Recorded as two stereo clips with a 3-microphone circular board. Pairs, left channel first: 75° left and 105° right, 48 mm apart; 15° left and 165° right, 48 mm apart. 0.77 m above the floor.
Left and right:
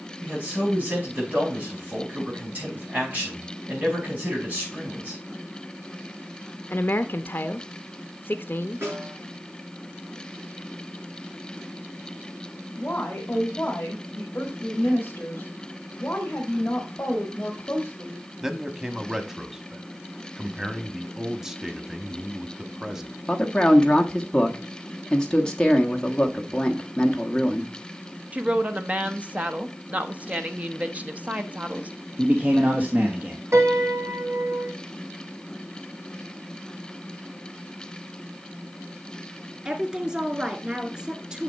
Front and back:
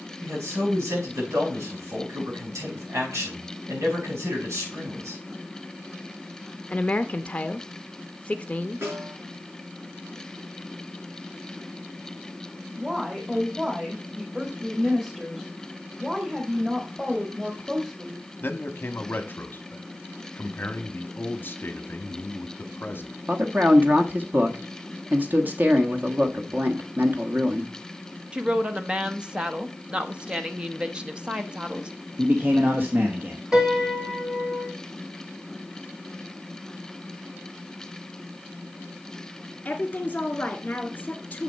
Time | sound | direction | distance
0.2 | a man speaking | 160° right | 5 m
6.7 | a woman speaking | 65° left | 0.6 m
8.8 | a snare drum | 140° right | 5.5 m
12.8 | a woman speaking | 120° left | 2 m
18.4 | a man speaking | 25° right | 1.1 m
23.3 | a man speaking | 145° left | 1.3 m
28.3 | a woman speaking | 120° right | 0.8 m
32.2 | a man speaking | 145° right | 1.3 m
33.5 | a piano | 90° right | 1.6 m
39.6 | a woman speaking | 35° right | 1.8 m